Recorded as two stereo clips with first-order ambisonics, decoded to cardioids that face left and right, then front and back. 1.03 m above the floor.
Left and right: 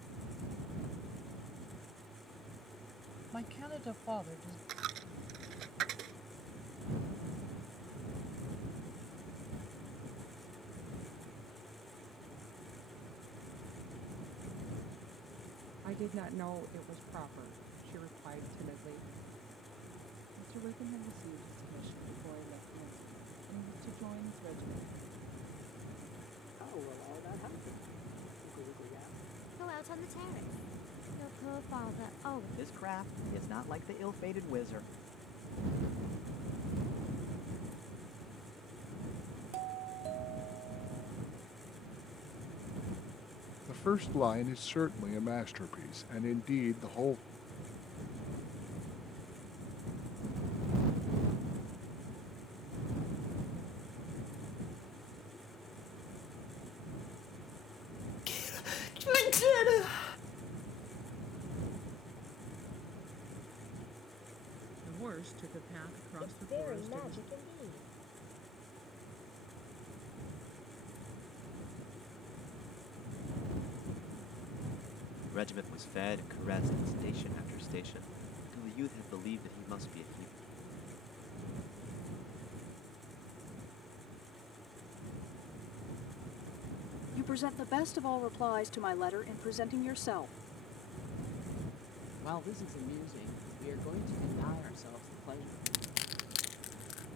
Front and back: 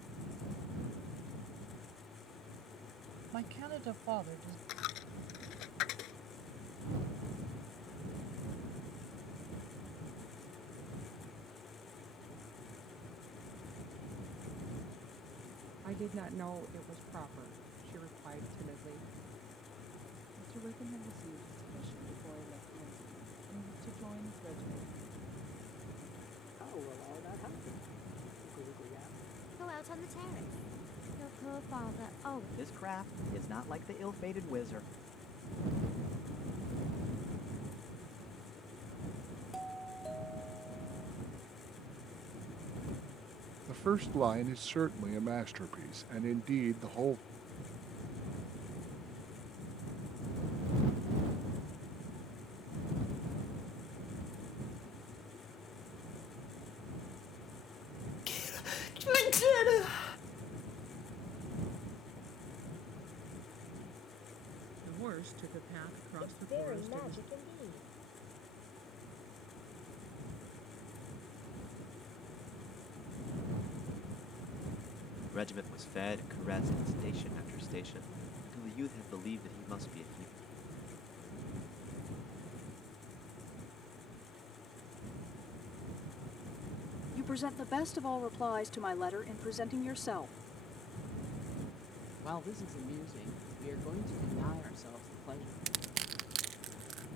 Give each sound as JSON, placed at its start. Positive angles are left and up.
{"t": 3.3, "sound": "a woman speaking", "azimuth_deg": 180}
{"t": 4.7, "sound": "a dropped coin", "azimuth_deg": -40}
{"t": 15.8, "sound": "a woman speaking", "azimuth_deg": -120}
{"t": 20.4, "sound": "a woman speaking", "azimuth_deg": -90}
{"t": 26.6, "sound": "a man speaking", "azimuth_deg": 55}
{"t": 29.6, "sound": "a woman speaking", "azimuth_deg": 65}
{"t": 32.6, "sound": "a man speaking", "azimuth_deg": 60}
{"t": 39.5, "sound": "a doorbell", "azimuth_deg": -95}
{"t": 43.7, "sound": "a man speaking", "azimuth_deg": 135}
{"t": 58.3, "sound": "a sneeze", "azimuth_deg": 50}
{"t": 64.9, "sound": "a woman speaking", "azimuth_deg": -170}
{"t": 66.2, "sound": "a woman speaking", "azimuth_deg": 35}
{"t": 75.3, "sound": "a man speaking", "azimuth_deg": 65}
{"t": 87.1, "sound": "a woman speaking", "azimuth_deg": 70}
{"t": 92.2, "sound": "a woman speaking", "azimuth_deg": 65}
{"t": 95.7, "sound": "crushing", "azimuth_deg": 125}